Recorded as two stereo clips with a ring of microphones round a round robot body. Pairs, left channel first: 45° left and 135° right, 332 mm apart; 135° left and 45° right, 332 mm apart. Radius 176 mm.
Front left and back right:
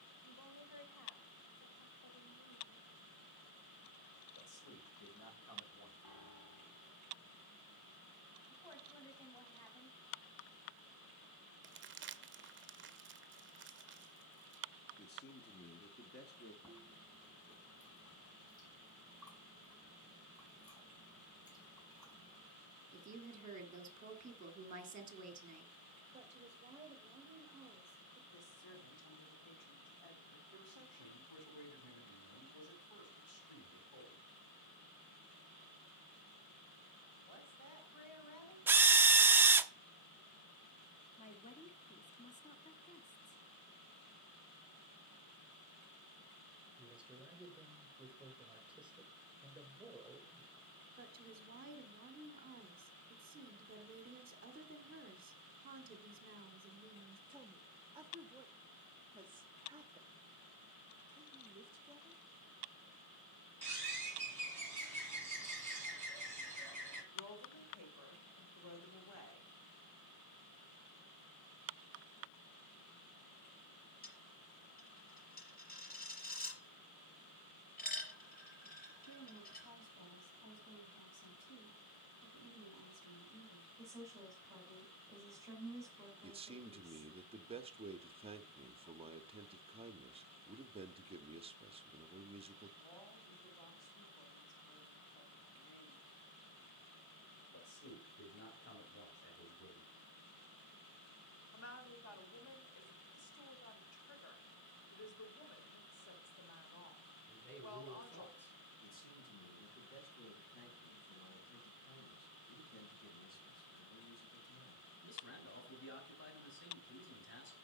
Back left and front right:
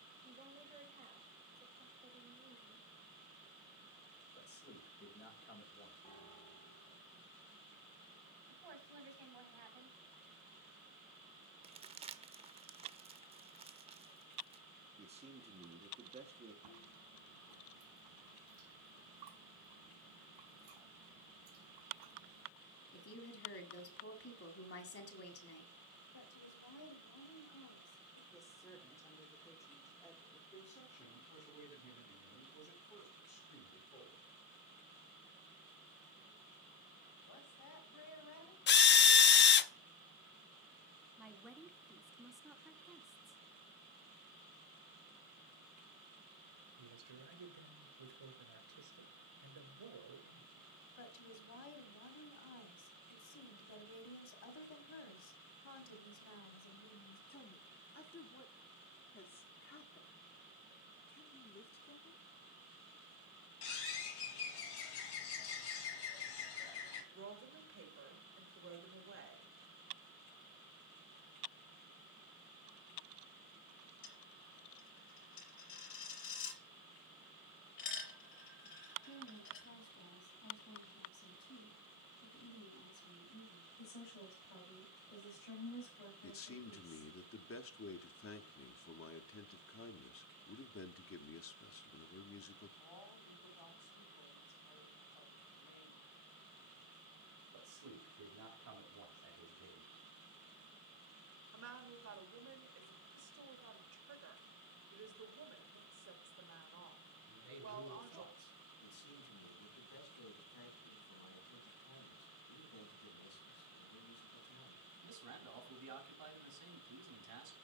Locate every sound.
0.2 s a woman speaking: 25° left, 2.5 m
4.3 s a man speaking: 75° left, 3 m
6.0 s a piano: 70° left, 2.5 m
8.5 s a woman speaking: 35° right, 3 m
11.6 s crumpling: 105° right, 0.7 m
15.0 s a man speaking: 10° left, 1.1 m
16.6 s chewing: 35° right, 4.5 m
22.9 s a woman speaking: 165° left, 1.8 m
26.1 s a woman speaking: 155° left, 3 m
28.3 s a woman speaking: 55° left, 2 m
30.5 s a man speaking: 65° left, 3 m
37.2 s a woman speaking: 110° left, 4.5 m
38.7 s a drill: 145° left, 0.5 m
41.2 s a woman speaking: 45° left, 0.9 m
46.8 s a man speaking: 50° right, 2.5 m
51.0 s a woman speaking: 165° left, 1.5 m
57.3 s a woman speaking: 165° left, 0.9 m
63.6 s a bird: 130° left, 3 m
67.1 s a woman speaking: 5° left, 2.5 m
74.0 s a dropped coin: 110° left, 4.5 m
79.1 s a woman speaking: 85° left, 3.5 m
83.8 s a woman speaking: 145° left, 3 m
86.2 s a man speaking: 160° left, 0.8 m
92.8 s a woman speaking: 125° left, 3.5 m
97.5 s a man speaking: 10° right, 2.5 m
101.5 s a woman speaking: straight ahead, 2 m
107.3 s a man speaking: 40° right, 5 m
108.8 s a man speaking: 110° left, 3.5 m
115.0 s a man speaking: 10° right, 3.5 m